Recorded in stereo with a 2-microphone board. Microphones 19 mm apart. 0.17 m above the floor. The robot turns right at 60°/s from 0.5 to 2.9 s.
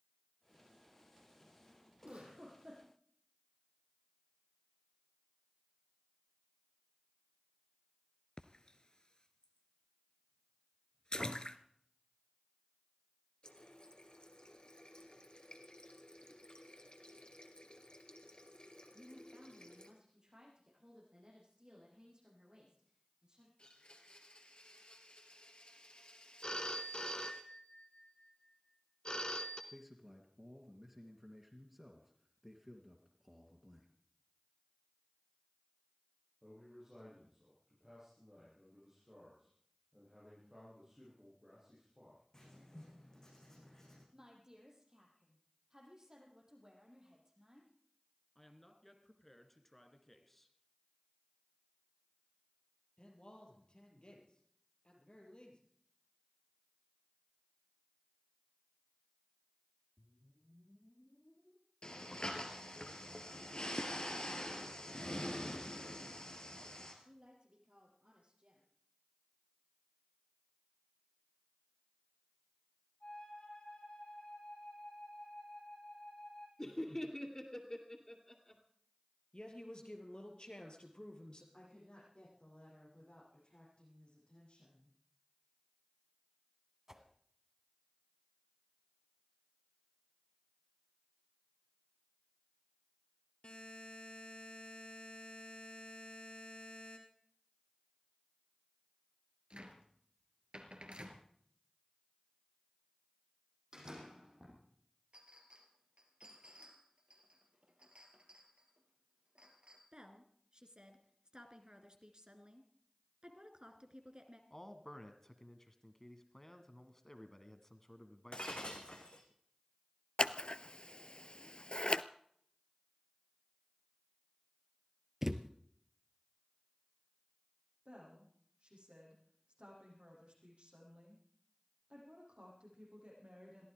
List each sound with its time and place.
2.0 s a giggle: 75° right, 5.5 m; by 2.8 s 25° right, 5.5 m
8.4 s a splash: 45° left (ahead or behind), 0.9 m
13.4 s a running tap: 50° left (ahead or behind), 2.0 m
18.9 s a woman speaking: 40° right (ahead or behind), 8.5 m
23.6 s a blender: 65° left (ahead or behind), 2.5 m
26.4 s a phone ringing: 45° left (ahead or behind), 1.0 m
29.7 s a man speaking: 15° right (ahead or behind), 2 m
36.4 s a man speaking: 20° right (ahead or behind), 8 m
42.3 s writing: 30° left (ahead or behind), 9.5 m
44.1 s a woman speaking: 30° right (ahead or behind), 5 m
48.4 s a woman speaking: 15° left (ahead or behind), 2.5 m
53.0 s a man speaking: 55° left (ahead or behind), 5.5 m
60.0 s a whoosh: 65° left (ahead or behind), 4 m
61.8 s breathing: 50° left (ahead or behind), 3 m
67.0 s a woman speaking: 75° right (ahead or behind), 4 m
73.0 s a flute: 70° left (ahead or behind), 7 m
76.6 s laughter: 25° left (ahead or behind), 2.5 m
79.3 s a woman speaking: 50° left (ahead or behind), 3.5 m
81.5 s a woman speaking: 65° left (ahead or behind), 8 m
86.9 s a whoosh: 20° right (ahead or behind), 1.6 m
93.4 s a buzzer: 70° left (ahead or behind), 2.5 m
99.5 s a cupboard door: 65° right (ahead or behind), 2.5 m
103.7 s a door slam: 35° right (ahead or behind), 4.5 m
105.1 s a clink: 75° right (ahead or behind), 2.5 m
109.9 s a woman speaking: 45° right (ahead or behind), 2.5 m
114.5 s a man speaking: 20° left (ahead or behind), 1.6 m
118.3 s breaking glass: 75° left (ahead or behind), 2 m
120.2 s scissors: 55° left (ahead or behind), 0.5 m
125.2 s a thud: 20° right (ahead or behind), 1.0 m
127.8 s a woman speaking: 75° right (ahead or behind), 7.5 m